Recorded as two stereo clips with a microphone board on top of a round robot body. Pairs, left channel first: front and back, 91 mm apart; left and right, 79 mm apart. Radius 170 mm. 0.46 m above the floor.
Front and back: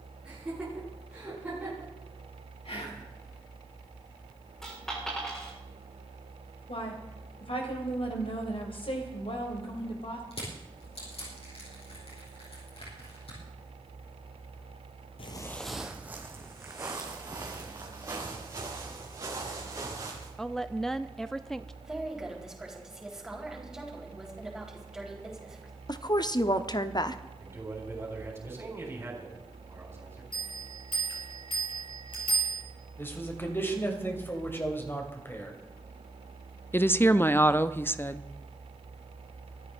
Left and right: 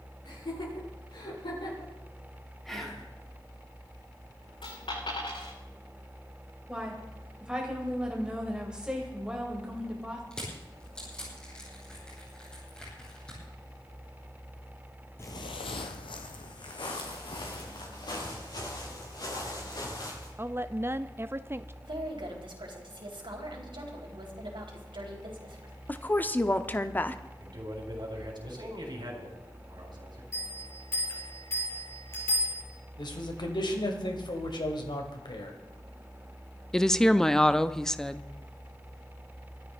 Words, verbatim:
Why, if I could only let him know that I was safe and well and going to Boston. Oh, let none ever think. Very good of this person to see a scholar and a gentleman who has been about his dirty business. Of course you won't turn back. There would have been other heads missing if he had been. This was a condition of things for which I was not prepared. It is here, my Otto, he said.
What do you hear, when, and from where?
0.2 s laughter: 100° left, 9.5 m; by 1.9 s 110° left, 7.5 m
2.6 s whispering: 5° left, 5 m
4.6 s a dropped coin: 85° left, 9.5 m
6.7 s a woman speaking: 10° right, 2.5 m
10.3 s crushing: 10° left, 6 m
15.2 s footsteps: 25° left, 0.7 m; by 20.3 s 125° left, 8 m
20.4 s a woman speaking: 80° right, 0.7 m
21.8 s a woman speaking: 95° right, 4.5 m
25.9 s a woman speaking: 25° left, 1.1 m
27.4 s a man speaking: 115° right, 4 m
30.3 s a bell: 30° left, 4.5 m
33.0 s a man speaking: 65° left, 2.5 m
36.7 s a woman speaking: 15° left, 0.8 m